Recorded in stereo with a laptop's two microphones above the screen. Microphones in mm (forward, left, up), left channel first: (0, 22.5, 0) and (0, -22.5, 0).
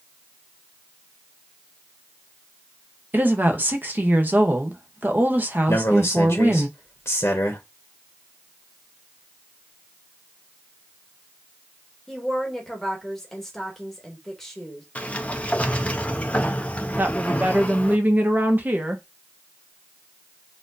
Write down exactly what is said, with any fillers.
It is about sixty years old, the oldest house Numberless in Fort Wayne, et cetera. He wore knickerbockers and stockings and thick shoes. That would be better than leaving it around here.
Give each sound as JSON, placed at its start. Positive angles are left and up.
{"t": 3.1, "sound": "a woman speaking", "side_deg": -45, "distance_m": 0.7}
{"t": 5.7, "sound": "a man speaking", "side_deg": 60, "distance_m": 1.0}
{"t": 12.1, "sound": "a woman speaking", "side_deg": 5, "distance_m": 1.0}
{"t": 14.9, "sound": "a sliding door", "side_deg": 30, "distance_m": 0.6}
{"t": 17.0, "sound": "a woman speaking", "side_deg": -40, "distance_m": 0.9}